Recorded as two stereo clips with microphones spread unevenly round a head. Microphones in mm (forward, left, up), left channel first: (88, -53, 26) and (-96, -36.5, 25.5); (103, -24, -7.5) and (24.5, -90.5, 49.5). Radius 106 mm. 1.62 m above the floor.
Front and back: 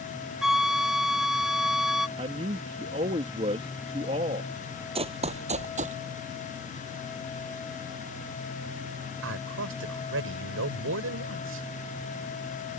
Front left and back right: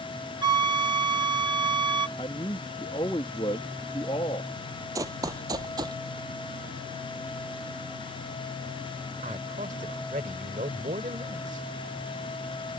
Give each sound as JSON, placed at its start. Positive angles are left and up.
{"t": 0.4, "sound": "a flute", "azimuth_deg": -100}
{"t": 2.2, "sound": "a man speaking", "azimuth_deg": 110}
{"t": 5.0, "sound": "running footsteps", "azimuth_deg": -130}
{"t": 9.2, "sound": "a man speaking", "azimuth_deg": 180}